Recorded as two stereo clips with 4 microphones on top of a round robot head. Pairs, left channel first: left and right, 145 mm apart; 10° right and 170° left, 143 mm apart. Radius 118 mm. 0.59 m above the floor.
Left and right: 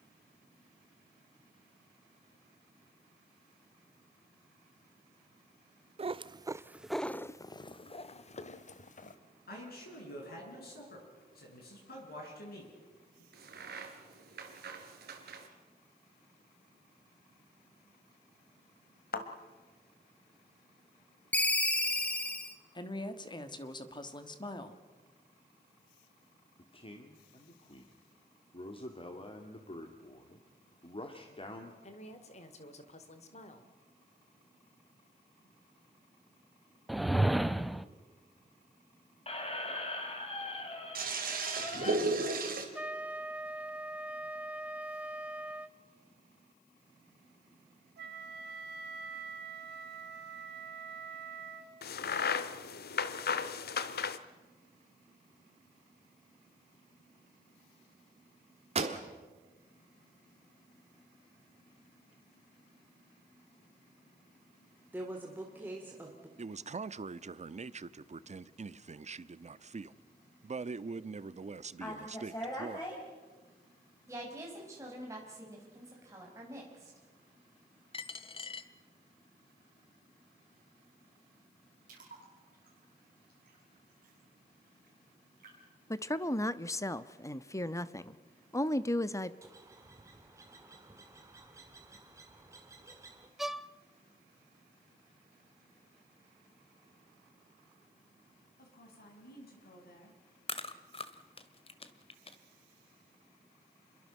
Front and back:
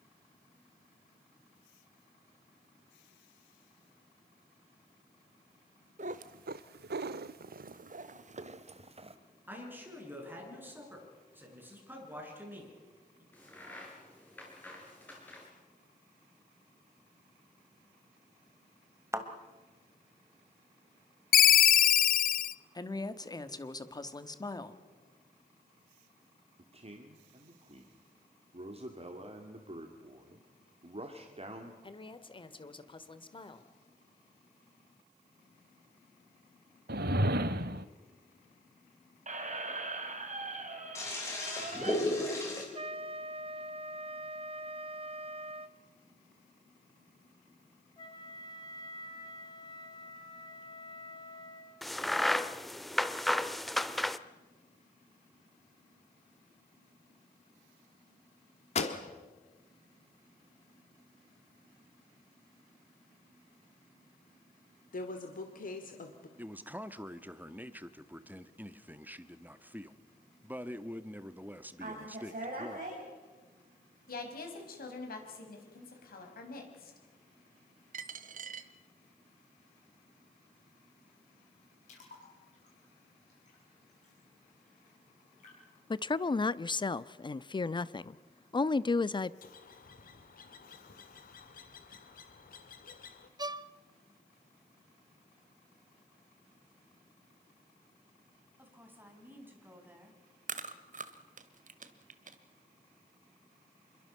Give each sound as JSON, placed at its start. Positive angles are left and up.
{"t": 6.0, "sound": "a cat meowing", "azimuth_deg": -140, "distance_m": 0.8}
{"t": 9.5, "sound": "a man speaking", "azimuth_deg": 95, "distance_m": 8.5}
{"t": 13.3, "sound": "a crack", "azimuth_deg": -90, "distance_m": 2.5}
{"t": 19.1, "sound": "a thud", "azimuth_deg": 100, "distance_m": 2.0}
{"t": 21.3, "sound": "a ringtone", "azimuth_deg": 10, "distance_m": 0.7}
{"t": 22.8, "sound": "a woman speaking", "azimuth_deg": 40, "distance_m": 1.7}
{"t": 26.6, "sound": "a man speaking", "azimuth_deg": 135, "distance_m": 2.0}
{"t": 31.8, "sound": "a woman speaking", "azimuth_deg": 45, "distance_m": 1.9}
{"t": 36.9, "sound": "a whoosh", "azimuth_deg": 180, "distance_m": 0.6}
{"t": 39.3, "sound": "a squeak", "azimuth_deg": 135, "distance_m": 3.5}
{"t": 41.0, "sound": "a toilet flushing", "azimuth_deg": -80, "distance_m": 3.5}
{"t": 42.8, "sound": "a trumpet", "azimuth_deg": -165, "distance_m": 1.1}
{"t": 48.0, "sound": "a flute", "azimuth_deg": -80, "distance_m": 1.1}
{"t": 51.8, "sound": "a crack", "azimuth_deg": 80, "distance_m": 1.0}
{"t": 58.8, "sound": "a pop", "azimuth_deg": -45, "distance_m": 1.7}
{"t": 64.9, "sound": "a woman speaking", "azimuth_deg": -15, "distance_m": 2.0}
{"t": 66.4, "sound": "a man speaking", "azimuth_deg": -115, "distance_m": 0.9}
{"t": 71.8, "sound": "a woman speaking", "azimuth_deg": 155, "distance_m": 5.0}
{"t": 74.1, "sound": "a woman speaking", "azimuth_deg": -20, "distance_m": 5.0}
{"t": 77.9, "sound": "a dropped coin", "azimuth_deg": 145, "distance_m": 1.1}
{"t": 81.9, "sound": "a splash", "azimuth_deg": -55, "distance_m": 6.0}
{"t": 85.9, "sound": "a woman speaking", "azimuth_deg": 30, "distance_m": 0.7}
{"t": 89.4, "sound": "a bird", "azimuth_deg": -20, "distance_m": 1.9}
{"t": 93.4, "sound": "a violin", "azimuth_deg": -175, "distance_m": 0.8}
{"t": 98.6, "sound": "a woman speaking", "azimuth_deg": 95, "distance_m": 5.0}
{"t": 100.5, "sound": "chewing", "azimuth_deg": 140, "distance_m": 1.5}